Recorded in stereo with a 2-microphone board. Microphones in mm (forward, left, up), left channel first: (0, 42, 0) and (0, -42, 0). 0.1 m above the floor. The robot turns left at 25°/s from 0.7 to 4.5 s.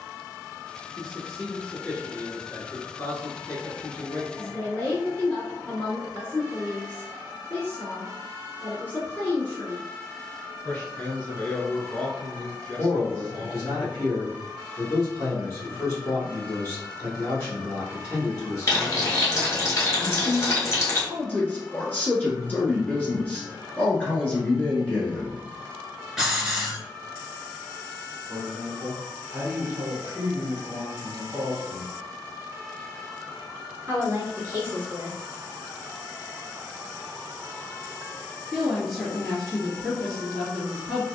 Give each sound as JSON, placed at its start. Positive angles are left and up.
{"t": 1.0, "sound": "a man speaking", "side_deg": 5, "distance_m": 1.1}
{"t": 4.4, "sound": "a woman speaking", "side_deg": 25, "distance_m": 1.1}
{"t": 10.7, "sound": "a man speaking", "side_deg": 30, "distance_m": 1.5}
{"t": 12.8, "sound": "a man speaking", "side_deg": 30, "distance_m": 1.2}
{"t": 18.7, "sound": "frying", "side_deg": 35, "distance_m": 1.1}
{"t": 20.0, "sound": "a man speaking", "side_deg": 20, "distance_m": 1.1}
{"t": 26.2, "sound": "a hiss", "side_deg": -5, "distance_m": 1.1}
{"t": 28.3, "sound": "a man speaking", "side_deg": -35, "distance_m": 1.5}
{"t": 33.9, "sound": "a woman speaking", "side_deg": -30, "distance_m": 1.2}
{"t": 38.5, "sound": "a woman speaking", "side_deg": 0, "distance_m": 1.9}